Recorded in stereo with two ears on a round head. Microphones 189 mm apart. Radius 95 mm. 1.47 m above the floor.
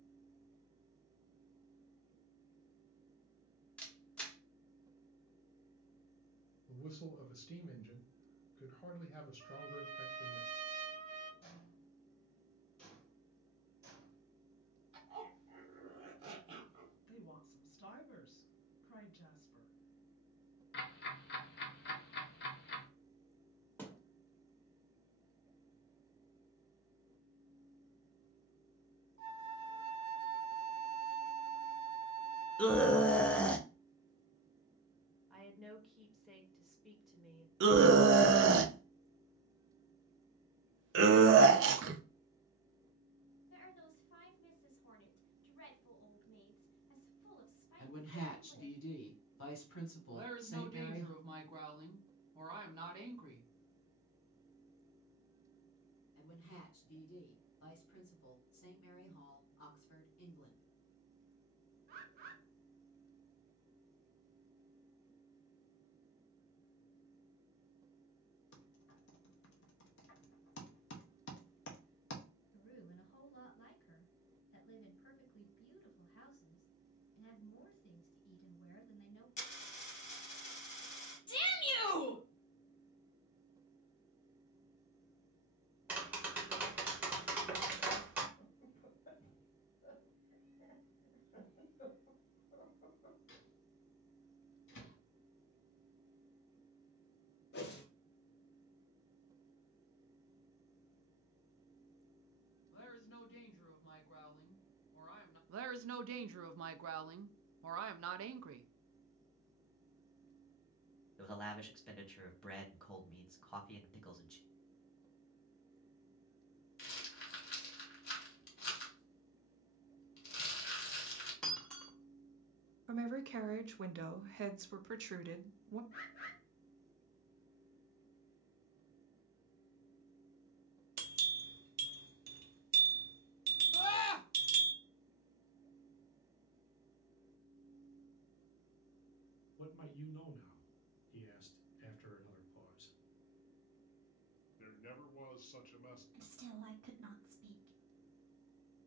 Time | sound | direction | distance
3.8 | a camera shutter | 5° left (ahead or behind) | 0.6 m
6.7 | a man speaking | 15° left (ahead or behind) | 0.9 m
9.4 | a trumpet | 40° right (ahead or behind) | 0.8 m
11.4 | footsteps | 25° left (ahead or behind) | 1.8 m
14.9 | a zipper | 30° right (ahead or behind) | 1.3 m
17.1 | a woman speaking | 60° left (ahead or behind) | 1.7 m
20.7 | ticking | 50° left (ahead or behind) | 0.7 m
23.8 | a thud | 10° left (ahead or behind) | 1.0 m
29.2 | a flute | 50° right (ahead or behind) | 1.2 m
32.6 | a scream | 5° left (ahead or behind) | 0.6 m
35.3 | a woman speaking | centre (ahead or behind) | 1.1 m
37.6 | a scream | 60° right (ahead or behind) | 0.8 m
43.5 | a woman speaking | 60° left (ahead or behind) | 1.5 m
47.8 | a woman speaking | 70° left (ahead or behind) | 1.5 m
50.1 | a woman speaking | 20° right (ahead or behind) | 1.4 m
56.1 | a woman speaking | 70° left (ahead or behind) | 1.4 m
61.9 | a bird | 45° right (ahead or behind) | 0.7 m
68.5 | typing on a keyboard | 55° left (ahead or behind) | 0.7 m
72.5 | a woman speaking | 60° left (ahead or behind) | 1.6 m
79.4 | a dropped coin | 35° left (ahead or behind) | 1.9 m
81.3 | a shout | 20° left (ahead or behind) | 1.1 m
85.9 | tapping | 10° right (ahead or behind) | 1.2 m
88.4 | laughter | 35° left (ahead or behind) | 1.4 m
93.3 | a microwave | 60° left (ahead or behind) | 1.7 m
97.5 | a whoosh | 50° left (ahead or behind) | 0.6 m
102.7 | a woman speaking | 60° left (ahead or behind) | 1.5 m
105.5 | a woman speaking | 70° right (ahead or behind) | 0.5 m
111.2 | a man speaking | 5° left (ahead or behind) | 1.2 m
116.8 | a rattle | 50° left (ahead or behind) | 1.8 m
121.4 | breaking glass | 5° left (ahead or behind) | 1.0 m
122.9 | a woman speaking | 55° right (ahead or behind) | 0.6 m
125.9 | a bird | 45° left (ahead or behind) | 1.0 m
131.0 | a bell | 50° right (ahead or behind) | 0.8 m
133.7 | a scream | 25° left (ahead or behind) | 0.6 m
139.6 | a man speaking | 60° left (ahead or behind) | 1.1 m
144.6 | a man speaking | 40° left (ahead or behind) | 0.9 m
146.1 | a woman speaking | 55° right (ahead or behind) | 0.7 m